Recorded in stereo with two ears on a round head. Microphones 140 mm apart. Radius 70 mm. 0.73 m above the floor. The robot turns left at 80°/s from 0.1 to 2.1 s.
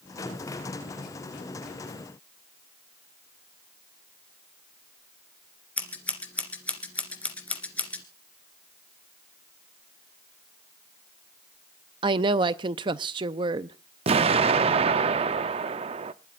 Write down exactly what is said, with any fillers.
I know I can trust your word.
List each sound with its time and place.
5.8 s scissors: 10° left (ahead or behind), 2 m
12.0 s a woman speaking: 30° right (ahead or behind), 0.5 m
14.1 s an explosion: 40° right (ahead or behind), 0.5 m